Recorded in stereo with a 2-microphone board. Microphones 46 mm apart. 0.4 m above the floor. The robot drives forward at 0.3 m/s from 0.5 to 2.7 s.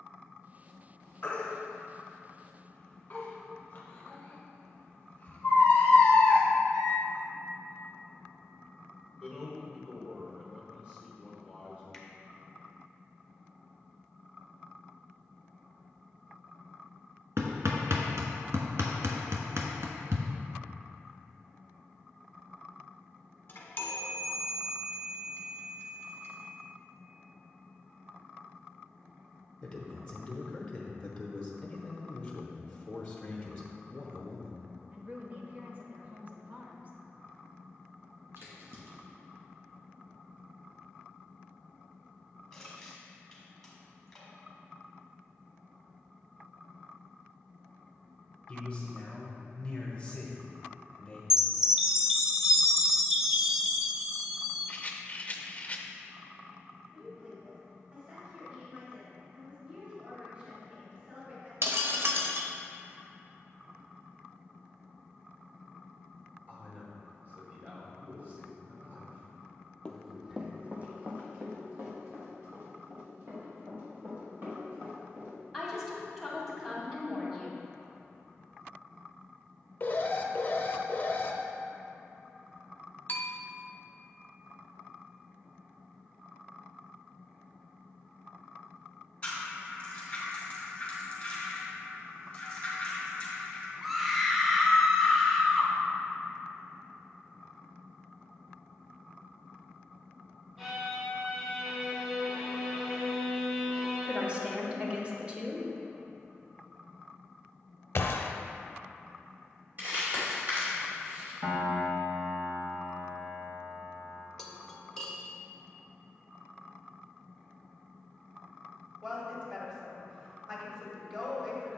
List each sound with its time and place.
1.2 s a baby crying: 45° left (ahead or behind), 1.2 m; by 6.4 s 35° left (ahead or behind), 1.5 m
6.7 s a microwave: 65° right (ahead or behind), 1.3 m
9.2 s a man speaking: 15° right (ahead or behind), 1.4 m
11.9 s a finger snap: 5° left (ahead or behind), 0.9 m
17.4 s hammering: 75° right (ahead or behind), 1.0 m
23.5 s a chime: 45° left (ahead or behind), 1.1 m
29.6 s a man speaking: 15° left (ahead or behind), 0.9 m
34.9 s a woman speaking: 40° right (ahead or behind), 1.0 m
38.4 s a crack: 55° right (ahead or behind), 2.0 m
42.5 s crushing: 10° left (ahead or behind), 2.0 m
48.5 s a man speaking: 25° left (ahead or behind), 1.2 m
51.3 s a chime: 10° right (ahead or behind), 0.7 m
54.7 s a rattle: 30° left (ahead or behind), 0.6 m
56.9 s a woman speaking: 25° right (ahead or behind), 2.5 m
61.6 s breaking glass: 60° right (ahead or behind), 0.6 m
66.5 s a man speaking: 35° right (ahead or behind), 2.0 m
69.8 s running footsteps: 20° left (ahead or behind), 0.6 m; by 75.3 s 50° right (ahead or behind), 6 m
75.5 s a woman speaking: 5° right (ahead or behind), 2 m
79.8 s an alarm: 40° left (ahead or behind), 0.7 m
83.1 s a bell: 40° left (ahead or behind), 0.6 m
89.2 s a rattle: 20° left (ahead or behind), 2 m
93.8 s a scream: 5° right (ahead or behind), 0.8 m
100.6 s a violin: 10° right (ahead or behind), 2.5 m
104.0 s a woman speaking: 25° right (ahead or behind), 1.0 m
108.0 s a gunshot: 55° left (ahead or behind), 0.5 m
109.8 s crumpling: 40° right (ahead or behind), 2.5 m
111.4 s a piano: 60° right (ahead or behind), 1.2 m
114.4 s cutlery clinking: 5° left (ahead or behind), 0.9 m
119.0 s a woman speaking: 15° right (ahead or behind), 1.8 m